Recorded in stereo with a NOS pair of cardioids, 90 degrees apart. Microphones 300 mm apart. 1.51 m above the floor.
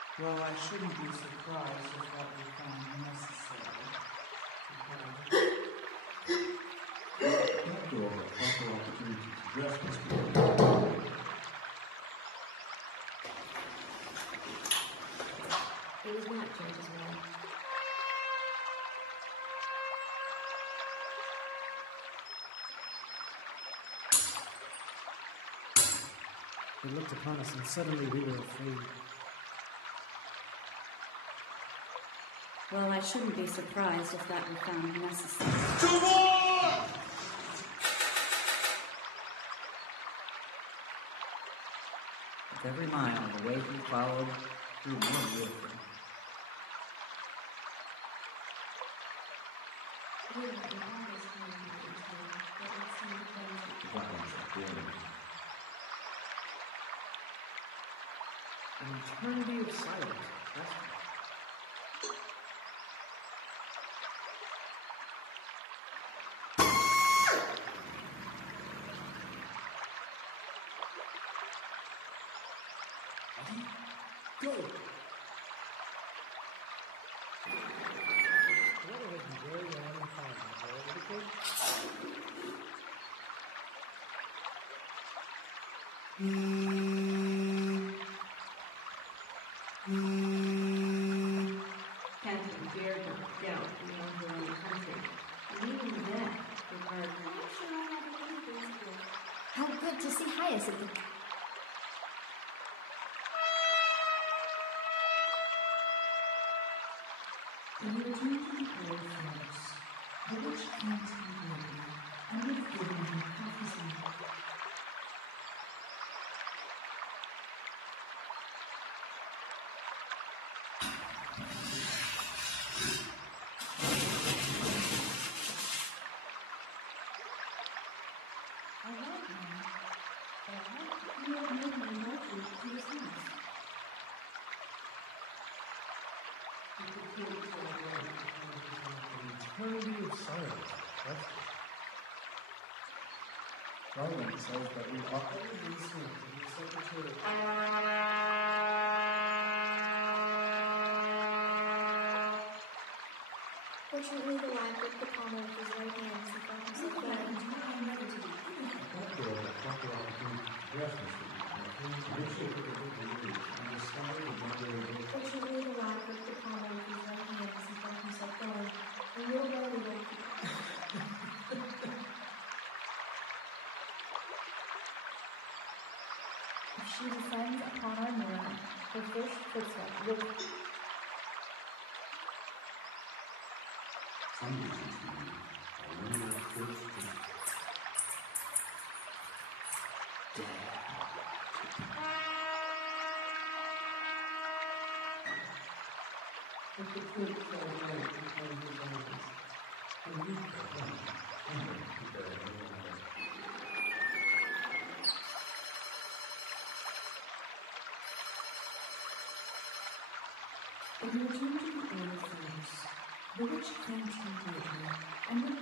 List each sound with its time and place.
0.2 s a woman speaking: 45° left, 0.5 m; by 5.2 s 50° left, 4.5 m
5.3 s a gasp: 45° left, 2.0 m
7.5 s a man speaking: 35° left, 1.8 m
9.8 s hammering: 45° left, 1.6 m
13.2 s chewing: 65° left, 2 m
16.0 s a woman speaking: 35° left, 1.2 m
17.6 s a trumpet: 65° left, 4 m
22.2 s an alarm clock: 65° left, 2 m
24.1 s breaking glass: 45° left, 3 m
26.8 s a man speaking: 55° left, 0.5 m
32.7 s a woman speaking: 30° left, 0.6 m
35.4 s a shout: 65° left, 2.5 m
37.8 s a camera shutter: 70° left, 4 m
42.5 s a man speaking: 65° left, 0.8 m
45.0 s cutlery clinking: 45° left, 1.9 m
50.3 s a woman speaking: 50° left, 2.5 m
53.8 s a man speaking: 70° left, 0.9 m
58.8 s a man speaking: 60° left, 1.0 m
62.0 s a cowbell: 5° left, 0.5 m
66.6 s a drill: 55° left, 1.5 m
73.4 s a man speaking: 50° left, 1.0 m
77.5 s a bird: 45° right, 0.6 m
78.8 s a man speaking: 15° right, 0.6 m
81.4 s chewing: 55° left, 3.5 m
86.2 s a phone buzzing: 55° left, 2 m
92.2 s a woman speaking: 65° left, 1.6 m
97.2 s a woman speaking: 50° left, 1.6 m
99.5 s a woman speaking: 65° left, 0.7 m
101.0 s a finger snap: 10° right, 0.7 m
103.3 s a trumpet: 60° left, 4 m
107.8 s a woman speaking: 55° left, 4 m
120.8 s writing: 60° left, 2.5 m
123.6 s crumpling: 65° left, 1.2 m
128.8 s a woman speaking: 20° left, 1.1 m
131.2 s a woman speaking: 45° left, 3 m
136.8 s a woman speaking: 50° left, 2.5 m
139.1 s a man speaking: 25° left, 0.9 m
143.9 s a man speaking: 30° left, 1.2 m
145.3 s a man speaking: 45° left, 1.6 m
147.2 s a trumpet: 65° left, 3.5 m
153.9 s a woman speaking: 25° left, 1.0 m
156.7 s a woman speaking: 65° left, 2.5 m
158.8 s a man speaking: 40° left, 2.5 m
161.5 s a man speaking: 60° left, 2.5 m
165.1 s a woman speaking: 60° left, 3.5 m
170.4 s a giggle: 40° left, 1.1 m
176.8 s a woman speaking: 30° left, 1.1 m
180.4 s a cowbell: 45° left, 2.0 m
184.3 s a man speaking: 65° left, 2.5 m
186.1 s keys jangling: 60° left, 1.7 m
190.3 s whispering: 5° left, 0.9 m
191.9 s a trumpet: 30° left, 1.3 m
195.2 s a piano: 50° left, 2.5 m
196.8 s a woman speaking: 60° left, 2.5 m
200.5 s a man speaking: 60° left, 3 m
203.2 s a bird: 5° right, 0.5 m
205.2 s a ringtone: 50° left, 2.5 m
211.0 s a woman speaking: 70° left, 3 m